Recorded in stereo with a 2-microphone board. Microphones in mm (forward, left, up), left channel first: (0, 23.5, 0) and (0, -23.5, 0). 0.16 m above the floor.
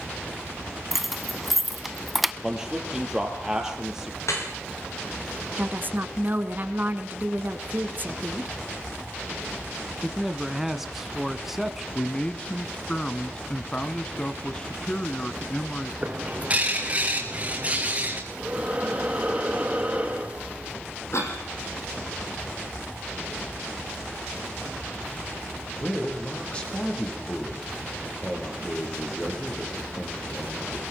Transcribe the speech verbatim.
Punch the king, drop ash from the secret. Thou dost not know that I'm learning to be without food, said he. It never asks for exception. We made some experiments and found this stuff was superior to emery. Where marks Bobby food? Call out the judges at the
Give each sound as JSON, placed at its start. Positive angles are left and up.
{"t": 0.9, "sound": "keys jangling", "side_deg": -5, "distance_m": 0.7}
{"t": 2.4, "sound": "a man speaking", "side_deg": -15, "distance_m": 5.0}
{"t": 4.2, "sound": "dripping", "side_deg": 75, "distance_m": 8.5}
{"t": 5.6, "sound": "a woman speaking", "side_deg": -40, "distance_m": 2.0}
{"t": 10.0, "sound": "a man speaking", "side_deg": -5, "distance_m": 1.3}
{"t": 11.9, "sound": "a man speaking", "side_deg": 20, "distance_m": 1.6}
{"t": 16.0, "sound": "a bird", "side_deg": -25, "distance_m": 3.5}
{"t": 18.3, "sound": "breathing", "side_deg": -20, "distance_m": 4.5}
{"t": 21.1, "sound": "a cough", "side_deg": 75, "distance_m": 8.0}
{"t": 25.8, "sound": "a man speaking", "side_deg": 20, "distance_m": 9.0}